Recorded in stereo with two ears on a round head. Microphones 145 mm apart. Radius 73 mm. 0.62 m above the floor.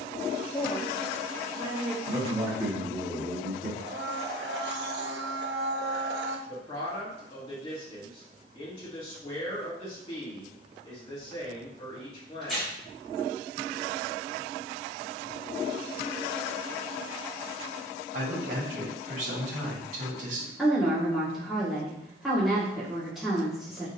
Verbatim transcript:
Looking like it is. The product of the distance into the square of the speed is the same for each plane. I look after it for some time till it dis- Eleanor remarked to Carleg how inadequate were her talents to such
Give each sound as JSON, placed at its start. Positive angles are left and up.
{"t": 0.5, "sound": "a woman speaking", "side_deg": 25, "distance_m": 0.6}
{"t": 2.1, "sound": "a man speaking", "side_deg": -20, "distance_m": 1.0}
{"t": 3.8, "sound": "a blender", "side_deg": -70, "distance_m": 0.6}
{"t": 6.5, "sound": "a man speaking", "side_deg": 30, "distance_m": 1.8}
{"t": 12.4, "sound": "tearing paper", "side_deg": 0, "distance_m": 1.7}
{"t": 18.1, "sound": "a man speaking", "side_deg": -50, "distance_m": 1.4}
{"t": 20.6, "sound": "a woman speaking", "side_deg": 0, "distance_m": 0.9}